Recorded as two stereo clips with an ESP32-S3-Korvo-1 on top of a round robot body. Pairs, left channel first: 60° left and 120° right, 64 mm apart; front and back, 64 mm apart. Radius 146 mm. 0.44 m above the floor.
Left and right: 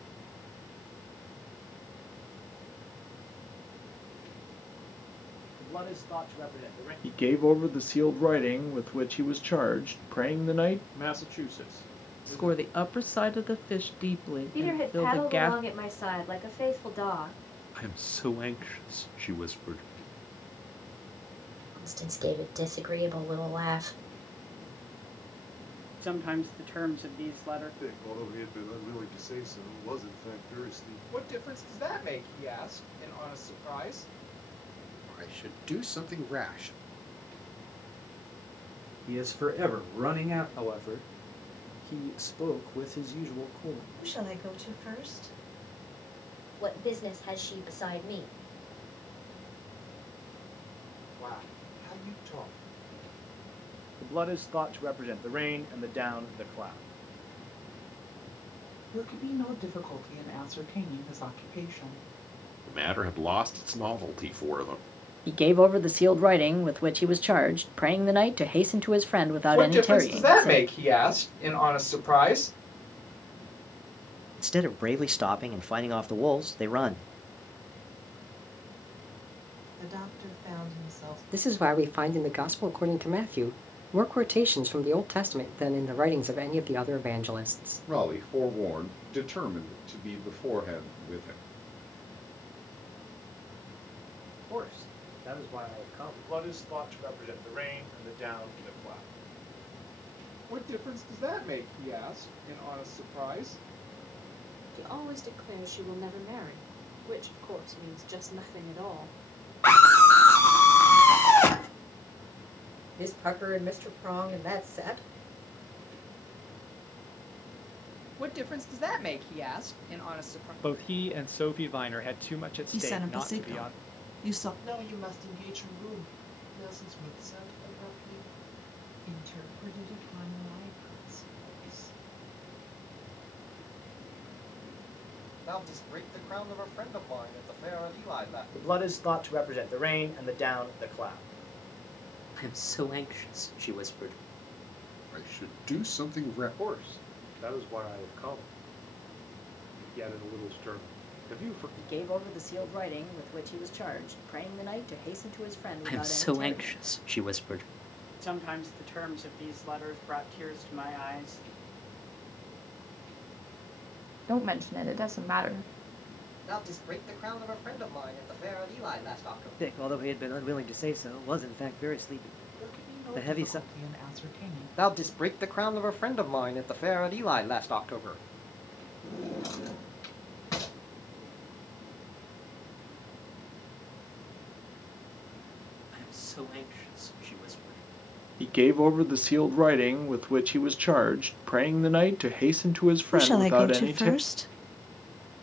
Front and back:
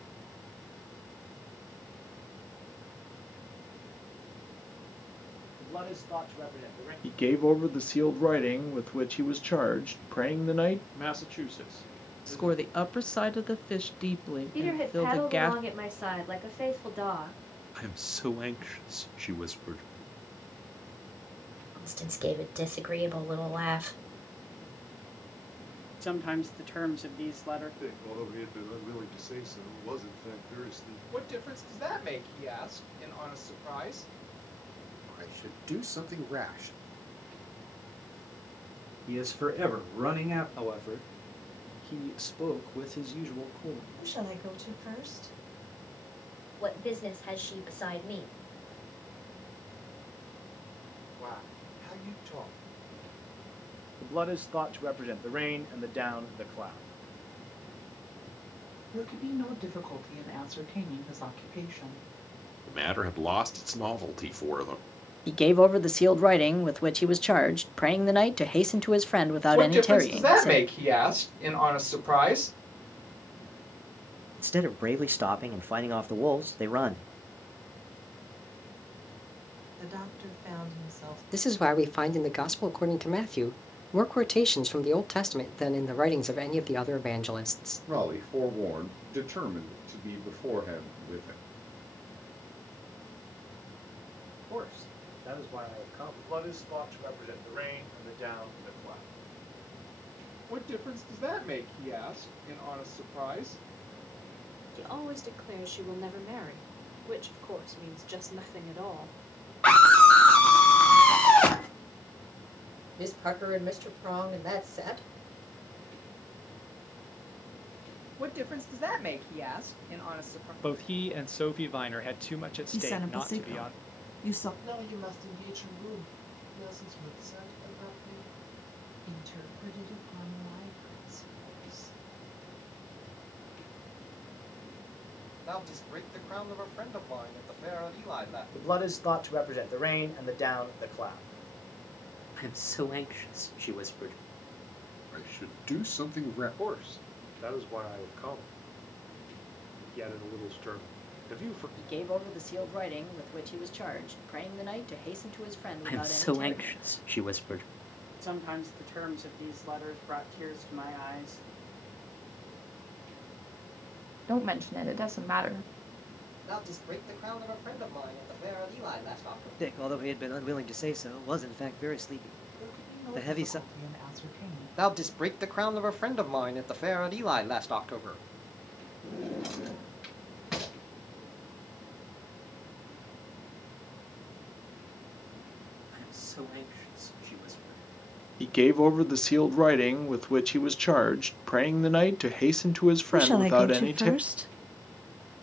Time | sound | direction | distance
5.6 | a man speaking | 65° left | 1.3 m
7.0 | a man speaking | 40° left | 0.9 m
10.9 | a woman speaking | 75° left | 1.1 m
12.3 | a woman speaking | 50° left | 0.8 m
14.5 | a woman speaking | 110° left | 2.5 m
17.8 | a man speaking | 105° left | 0.8 m
21.8 | a woman speaking | 125° right | 1.9 m
26.0 | a man speaking | 85° right | 0.9 m
27.8 | a man speaking | 100° left | 2.0 m
31.1 | a woman speaking | 95° left | 2.5 m
35.1 | a man speaking | 165° left | 1.3 m
39.1 | a man speaking | 160° right | 1.6 m
40.6 | a man speaking | 70° left | 1.3 m
44.0 | a woman speaking | 165° left | 3 m
46.6 | a woman speaking | 65° left | 2 m
51.2 | a man speaking | 90° left | 2.5 m
54.0 | a man speaking | 140° right | 0.8 m
58.9 | a woman speaking | 95° left | 2.5 m
62.7 | a man speaking | 100° right | 1.2 m
65.3 | a man speaking | 75° right | 0.8 m
69.5 | a woman speaking | 115° left | 3 m
74.4 | a man speaking | 170° left | 0.9 m
79.8 | a woman speaking | 135° right | 2 m
81.3 | a man speaking | 80° right | 1.0 m
87.9 | a man speaking | 160° left | 1.6 m
94.5 | a man speaking | 175° right | 1.7 m
96.2 | a man speaking | 150° left | 3.5 m
100.5 | a woman speaking | 135° right | 1.3 m
104.8 | a woman speaking | 140° right | 1.8 m
109.6 | a scream | 55° left | 1.5 m
113.0 | a woman speaking | 175° right | 2 m
118.2 | a woman speaking | 165° left | 1.4 m
120.6 | a man speaking | 50° left | 0.7 m
122.7 | a woman speaking | 35° right | 1.3 m
124.6 | a woman speaking | 160° left | 3.5 m
129.1 | a woman speaking | 175° right | 2.5 m
135.5 | a man speaking | 100° left | 3.5 m
138.6 | a man speaking | 15° left | 1.4 m
142.4 | a man speaking | 45° left | 1.3 m
145.1 | a man speaking | 50° left | 1.3 m
146.6 | a man speaking | 120° right | 1.5 m
151.8 | a man speaking | 65° left | 1.3 m
155.8 | a man speaking | 5° right | 0.8 m
158.2 | a man speaking | 150° left | 3 m
164.3 | a woman speaking | 150° right | 1.0 m
166.5 | a man speaking | 150° left | 3.5 m
169.6 | a man speaking | 70° left | 0.8 m
172.6 | a woman speaking | 140° left | 2 m
174.8 | a man speaking | 105° left | 1.1 m
179.0 | a drawer | 95° left | 3 m
185.9 | a man speaking | 150° left | 3 m
188.4 | a man speaking | 75° right | 0.8 m
193.1 | a woman speaking | 140° left | 0.7 m